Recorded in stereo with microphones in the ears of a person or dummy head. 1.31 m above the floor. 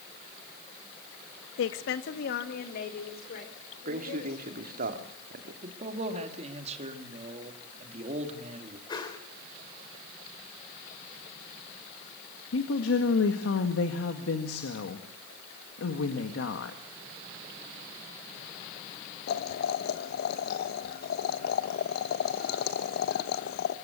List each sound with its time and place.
1.6 s a woman speaking: 80° left, 0.8 m; by 4.8 s 55° left (ahead or behind), 6 m
3.9 s a man speaking: 40° right (ahead or behind), 2.5 m
5.6 s a man speaking: 45° right (ahead or behind), 2.5 m
8.9 s a whoosh: 30° left (ahead or behind), 2.5 m
12.5 s a woman speaking: 85° left, 1.9 m
19.3 s boiling: 65° left (ahead or behind), 1.0 m